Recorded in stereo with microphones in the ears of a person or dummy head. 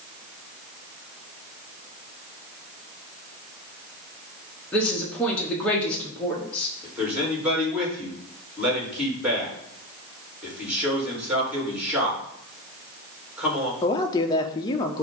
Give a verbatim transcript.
This is a point of the greatest importance. If there's anybody with you, let him keep back. If he shows himself, he'll be shot. Come on. Oh, I'll do that for you, Uncle.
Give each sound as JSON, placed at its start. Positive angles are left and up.
{"t": 4.7, "sound": "a woman speaking", "side_deg": 10, "distance_m": 1.0}
{"t": 6.8, "sound": "a man speaking", "side_deg": -5, "distance_m": 3.0}
{"t": 13.8, "sound": "a man speaking", "side_deg": 20, "distance_m": 0.8}